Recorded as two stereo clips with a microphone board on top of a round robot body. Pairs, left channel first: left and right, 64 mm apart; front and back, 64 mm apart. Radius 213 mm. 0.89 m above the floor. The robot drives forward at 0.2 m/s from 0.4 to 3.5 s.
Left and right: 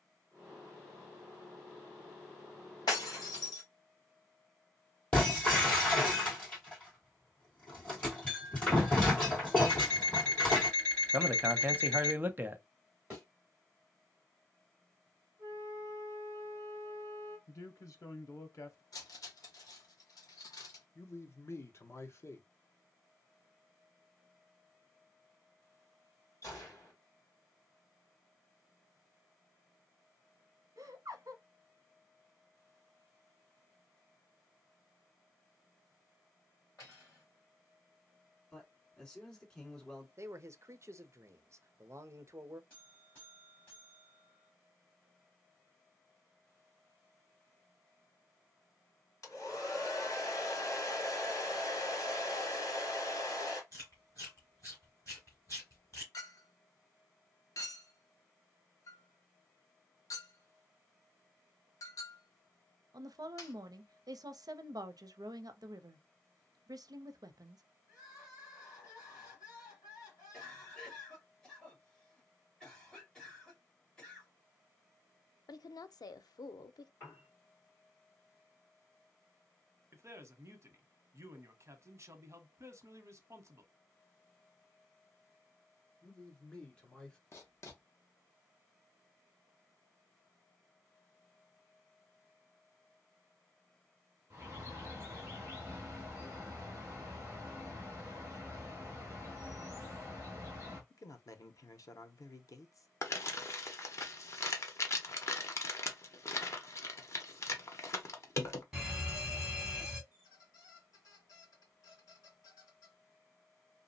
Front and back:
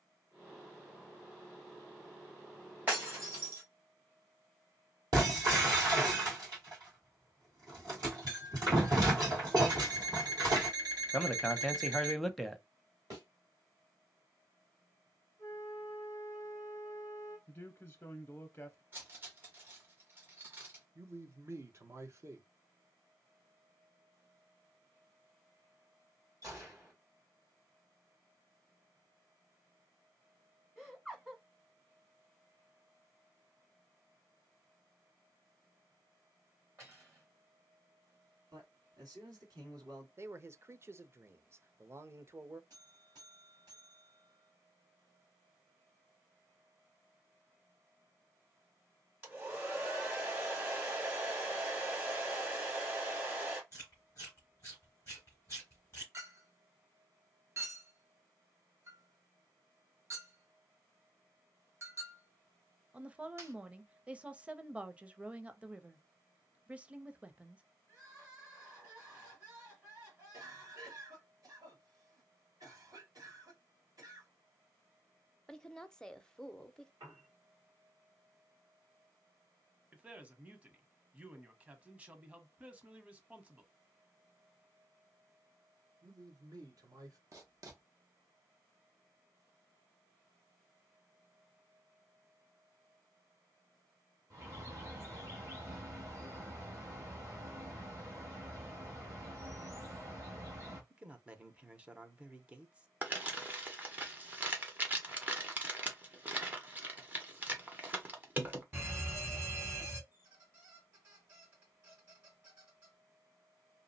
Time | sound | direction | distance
2.9 | breaking glass | 120° left | 1.3 m
5.1 | breaking glass | 155° left | 1.9 m
9.7 | an alarm clock | 160° left | 1.9 m
11.1 | a man speaking | 85° right | 0.8 m
13.1 | a thud | 160° right | 0.9 m
15.4 | a flute | 55° right | 0.6 m
17.5 | a man speaking | 60° left | 0.7 m
18.9 | cutlery clinking | 120° left | 0.9 m
20.9 | a man speaking | 135° left | 0.9 m
26.4 | a gunshot | 135° left | 1.6 m
30.8 | laughter | 100° right | 0.8 m
36.8 | cutlery clinking | 130° left | 1.8 m
38.5 | a man speaking | 165° left | 1.9 m
40.2 | a man speaking | 135° right | 0.5 m
42.7 | a buzzer | 155° left | 1.1 m
49.2 | a hair dryer | 120° left | 1.7 m
53.7 | chewing | 55° left | 0.7 m
56.1 | a clink | 130° left | 0.7 m
62.9 | a woman speaking | 110° right | 0.5 m
67.9 | crying | 130° left | 1.4 m
70.3 | a cough | 170° left | 1.5 m
75.5 | a woman speaking | 80° left | 0.6 m
77.0 | a piano | 150° left | 1.8 m
79.9 | a man speaking | 115° right | 1.0 m
86.0 | a man speaking | 165° left | 1.3 m
87.3 | writing | 140° left | 0.6 m
94.3 | a bird | 150° right | 0.5 m
100.9 | a man speaking | 110° left | 0.8 m
103.0 | crumpling | 125° left | 1.0 m
108.7 | a fire alarm | 165° right | 1.9 m
110.1 | a squeak | 120° left | 1.8 m